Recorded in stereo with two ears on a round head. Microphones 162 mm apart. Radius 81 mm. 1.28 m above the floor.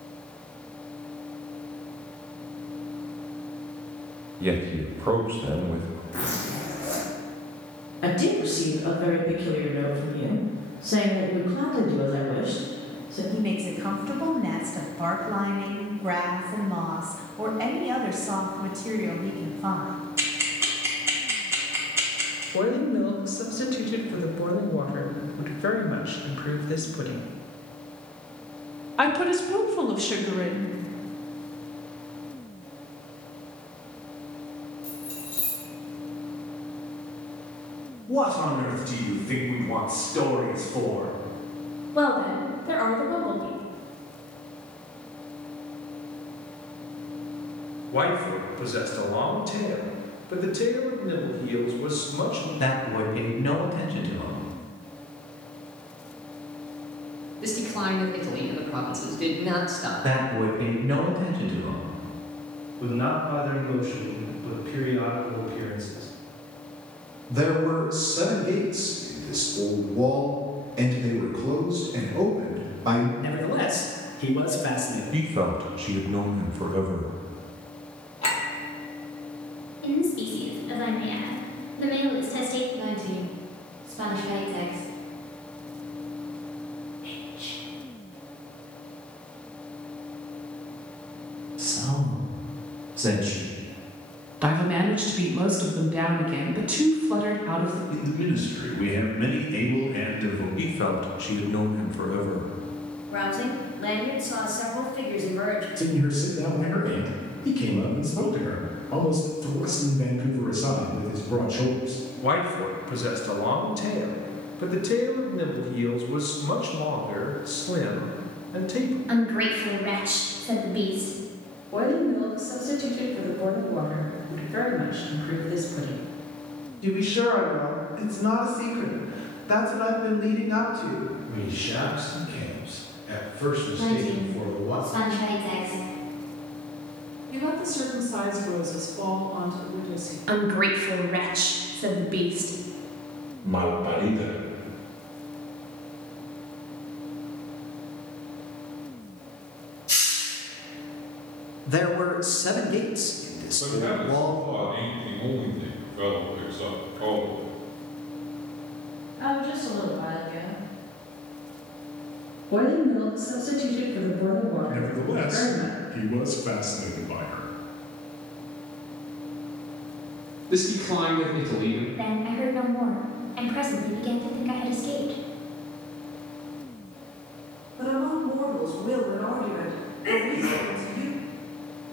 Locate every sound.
4.4 s a man speaking: 10° right (ahead or behind), 0.5 m
6.1 s a zipper: 10° left (ahead or behind), 1.2 m
8.0 s a woman speaking: 65° left (ahead or behind), 0.9 m
13.3 s a woman speaking: 20° right (ahead or behind), 0.7 m
20.2 s ticking: 15° right (ahead or behind), 0.5 m
22.5 s a woman speaking: 70° left (ahead or behind), 0.7 m
29.0 s a woman speaking: centre (ahead or behind), 0.6 m
34.8 s keys jangling: 30° left (ahead or behind), 1.1 m
38.1 s a man speaking: 10° left (ahead or behind), 1.4 m
42.0 s a woman speaking: 20° left (ahead or behind), 1.0 m
47.9 s a man speaking: 55° left (ahead or behind), 0.9 m
52.6 s a man speaking: 35° left (ahead or behind), 0.7 m
57.4 s a man speaking: centre (ahead or behind), 0.9 m
60.0 s a man speaking: 30° right (ahead or behind), 1.1 m
62.8 s a man speaking: 25° left (ahead or behind), 1.9 m
67.3 s a man speaking: 20° right (ahead or behind), 1.3 m
73.2 s a man speaking: 65° left (ahead or behind), 0.8 m
75.1 s a man speaking: 30° right (ahead or behind), 0.6 m
78.2 s a clink: 35° left (ahead or behind), 1.1 m
79.8 s a woman speaking: 65° left (ahead or behind), 0.8 m
82.8 s a woman speaking: 40° right (ahead or behind), 0.9 m
87.0 s whispering: 40° left (ahead or behind), 1.6 m
91.6 s a man speaking: 10° right (ahead or behind), 1.2 m
94.4 s a woman speaking: 5° right (ahead or behind), 0.6 m
97.9 s a man speaking: 45° left (ahead or behind), 0.9 m
100.6 s a man speaking: 65° left (ahead or behind), 0.7 m
103.1 s a woman speaking: 75° left (ahead or behind), 1.4 m
105.8 s a man speaking: 20° left (ahead or behind), 1.3 m
112.2 s a man speaking: 65° left (ahead or behind), 0.8 m
119.1 s a woman speaking: 10° right (ahead or behind), 1.4 m
121.7 s a woman speaking: 20° left (ahead or behind), 1.8 m
126.8 s a woman speaking: 40° left (ahead or behind), 1.4 m
131.3 s a man speaking: 35° left (ahead or behind), 1.1 m
133.8 s a woman speaking: 35° left (ahead or behind), 1.2 m
137.3 s a woman speaking: 40° right (ahead or behind), 1.5 m
140.3 s a woman speaking: 50° right (ahead or behind), 0.6 m
143.4 s a man speaking: 20° right (ahead or behind), 1.1 m
149.9 s a hiss: 15° left (ahead or behind), 1.6 m
151.7 s a man speaking: 70° left (ahead or behind), 0.6 m
153.6 s a man speaking: 35° right (ahead or behind), 0.8 m
159.2 s a woman speaking: 75° left (ahead or behind), 1.8 m
162.5 s a woman speaking: 70° left (ahead or behind), 1.5 m
164.7 s a man speaking: 50° left (ahead or behind), 0.7 m
170.5 s a man speaking: 25° right (ahead or behind), 1.3 m
172.0 s a woman speaking: 5° right (ahead or behind), 1.5 m
177.8 s a woman speaking: 10° right (ahead or behind), 1.5 m
180.0 s a sneeze: 80° left, 1.1 m